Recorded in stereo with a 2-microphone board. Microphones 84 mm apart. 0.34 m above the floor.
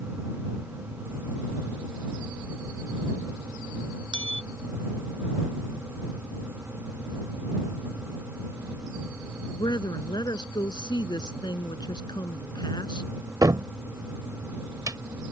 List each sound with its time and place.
4.1 s a bell: 60° right (ahead or behind)
9.6 s a woman speaking: 55° left (ahead or behind)
13.4 s a cupboard door: 40° right (ahead or behind)